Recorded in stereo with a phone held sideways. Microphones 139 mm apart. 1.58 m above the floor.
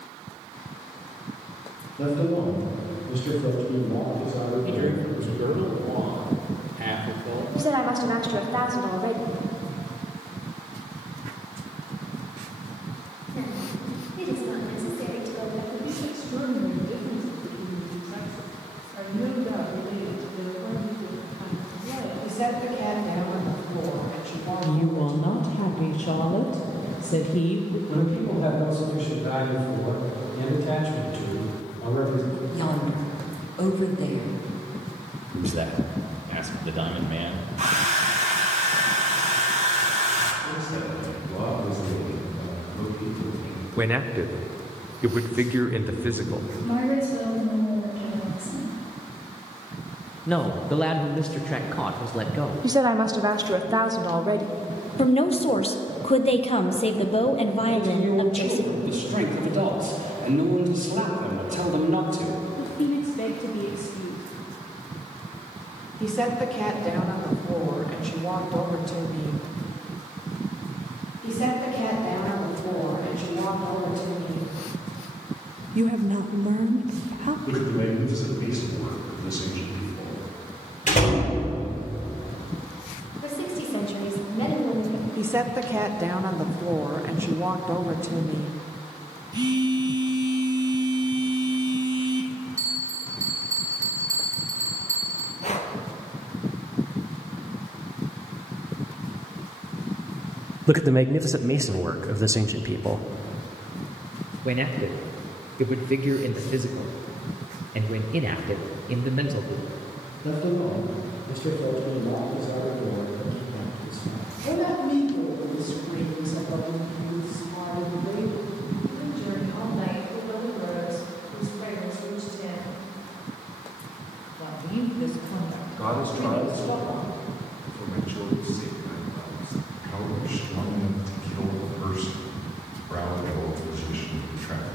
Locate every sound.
2.0 s a man speaking: 60° left (ahead or behind), 3 m
4.6 s a man speaking: 80° right, 1.8 m
7.5 s a woman speaking: 30° right (ahead or behind), 1.5 m
13.3 s a woman speaking: 15° left (ahead or behind), 4 m
15.7 s a woman speaking: 15° right (ahead or behind), 2.5 m
22.2 s a woman speaking: 55° left (ahead or behind), 4.5 m
24.6 s a woman speaking: 55° left (ahead or behind), 0.8 m
27.9 s a man speaking: 55° left (ahead or behind), 4.5 m
32.3 s a woman speaking: 40° left (ahead or behind), 1.8 m
35.4 s a man speaking: 55° right (ahead or behind), 1.1 m
37.6 s a hair dryer: 55° right (ahead or behind), 1.7 m
40.4 s a man speaking: 40° left (ahead or behind), 4 m
43.8 s a man speaking: 15° right (ahead or behind), 0.8 m
46.6 s a woman speaking: 50° left (ahead or behind), 3.5 m
50.3 s a man speaking: 5° left (ahead or behind), 0.7 m
52.6 s a woman speaking: 30° right (ahead or behind), 0.8 m
55.0 s a woman speaking: 45° left (ahead or behind), 0.8 m
57.7 s a man speaking: 60° right (ahead or behind), 3 m
62.6 s a woman speaking: 55° left (ahead or behind), 0.8 m
66.0 s a woman speaking: 5° left (ahead or behind), 2.5 m
71.2 s a woman speaking: 65° left (ahead or behind), 4.5 m
75.8 s a woman speaking: 60° right (ahead or behind), 0.7 m
77.5 s a man speaking: 25° left (ahead or behind), 3.5 m
80.9 s a door slam: 65° left (ahead or behind), 4 m
83.2 s a woman speaking: 40° left (ahead or behind), 2.5 m
85.2 s a woman speaking: 20° right (ahead or behind), 1.0 m
89.3 s a phone buzzing: 30° right (ahead or behind), 0.8 m
92.6 s a bell: 20° right (ahead or behind), 3 m
95.4 s breathing: 55° left (ahead or behind), 0.9 m
100.7 s a man speaking: 20° right (ahead or behind), 0.5 m
104.5 s a man speaking: 75° right (ahead or behind), 0.7 m
110.2 s a man speaking: 85° left, 1.6 m
114.4 s a woman speaking: 75° left (ahead or behind), 3.5 m
118.8 s a woman speaking: 45° left (ahead or behind), 5.5 m
124.4 s a woman speaking: 80° left, 1.9 m
125.8 s a man speaking: 10° left (ahead or behind), 2.5 m
129.7 s a man speaking: 20° left (ahead or behind), 4 m